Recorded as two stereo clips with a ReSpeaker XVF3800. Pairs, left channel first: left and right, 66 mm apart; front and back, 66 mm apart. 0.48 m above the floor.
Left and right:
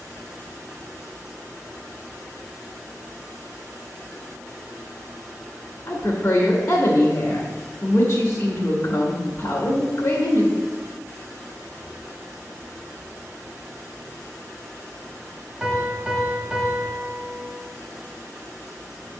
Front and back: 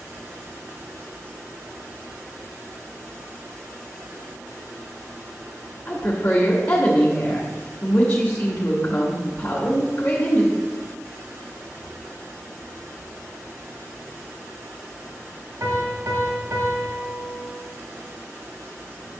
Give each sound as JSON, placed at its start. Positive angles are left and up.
{"t": 5.9, "sound": "a woman speaking", "azimuth_deg": 55, "distance_m": 1.5}
{"t": 15.6, "sound": "a piano", "azimuth_deg": -170, "distance_m": 1.6}